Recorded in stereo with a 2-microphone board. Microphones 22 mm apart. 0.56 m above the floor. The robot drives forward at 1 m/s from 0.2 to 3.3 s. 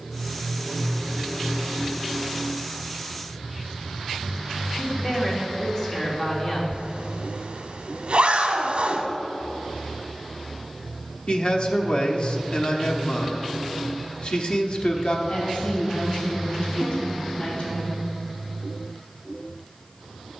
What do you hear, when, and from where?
4.8 s a woman speaking: 25° left (ahead or behind), 1.7 m
6.7 s a zipper: 65° right (ahead or behind), 0.7 m
11.3 s a man speaking: 50° left (ahead or behind), 0.9 m
15.3 s a woman speaking: 75° left (ahead or behind), 3 m
16.8 s a snare drum: 45° left (ahead or behind), 2.5 m